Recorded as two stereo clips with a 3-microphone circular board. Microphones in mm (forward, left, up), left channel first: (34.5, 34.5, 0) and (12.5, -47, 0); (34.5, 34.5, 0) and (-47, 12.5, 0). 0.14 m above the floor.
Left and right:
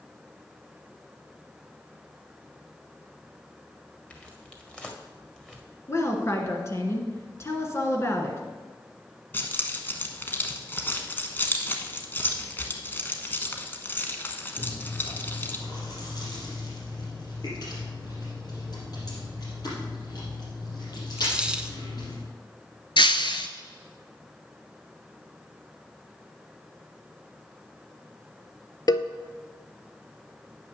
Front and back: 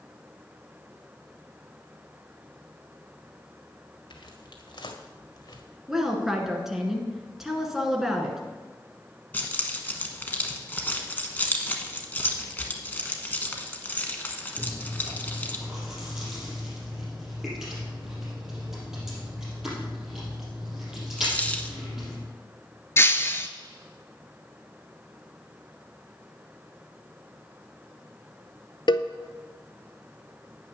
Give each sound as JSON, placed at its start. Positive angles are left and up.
{"t": 4.1, "sound": "footsteps", "azimuth_deg": 0, "distance_m": 2.0}
{"t": 5.9, "sound": "a woman speaking", "azimuth_deg": 115, "distance_m": 1.6}
{"t": 9.3, "sound": "keys jangling", "azimuth_deg": 50, "distance_m": 1.0}
{"t": 14.6, "sound": "chewing", "azimuth_deg": 110, "distance_m": 4.0}
{"t": 21.2, "sound": "a dropped coin", "azimuth_deg": -35, "distance_m": 0.6}
{"t": 23.0, "sound": "breaking glass", "azimuth_deg": 75, "distance_m": 0.5}
{"t": 28.9, "sound": "a cowbell", "azimuth_deg": 35, "distance_m": 0.5}